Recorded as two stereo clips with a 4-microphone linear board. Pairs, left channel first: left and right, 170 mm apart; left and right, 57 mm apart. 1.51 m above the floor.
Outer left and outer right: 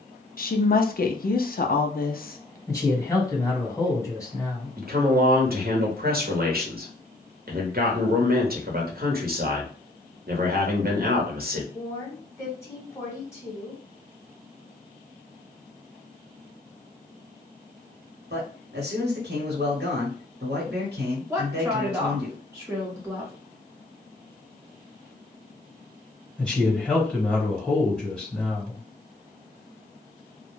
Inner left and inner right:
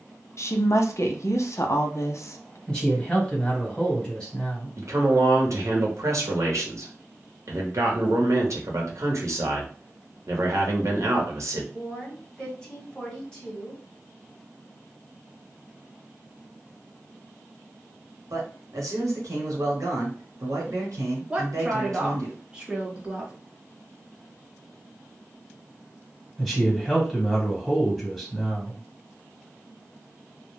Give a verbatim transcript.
She must get used to all this. And she had helped him out of a hole just now. He'd come along to handle press relations and had gotten romantic about the countryside, never having been out of a city. Born fifteen forty-two. But as soon as the king was well gone, the white bear came what and begged him to undo. Shrilled the glove. And she had helped him out of a hole just now.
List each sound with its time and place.
0.4 s a woman speaking: 60° left (ahead or behind), 0.5 m
2.7 s a man speaking: 20° left (ahead or behind), 1.3 m
4.8 s a man speaking: 65° right (ahead or behind), 0.9 m
11.7 s a woman speaking: 15° left (ahead or behind), 1.4 m
18.3 s a man speaking: 80° right, 1.0 m
21.3 s a woman speaking: 15° right (ahead or behind), 1.0 m
26.4 s a man speaking: 5° left (ahead or behind), 1.3 m